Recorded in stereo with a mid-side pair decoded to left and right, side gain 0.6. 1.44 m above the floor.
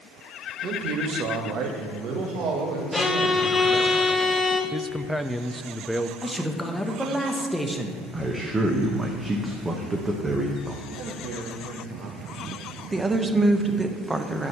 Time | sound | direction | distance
0.6 | a man speaking | 55° right | 1.4 m
2.9 | a violin | 20° left | 1.0 m
4.7 | a man speaking | straight ahead | 0.6 m
6.2 | a man speaking | straight ahead | 1.3 m
8.1 | a man speaking | 20° right | 1.1 m
10.9 | a man speaking | 65° right | 1.1 m
12.9 | a woman speaking | 20° right | 0.9 m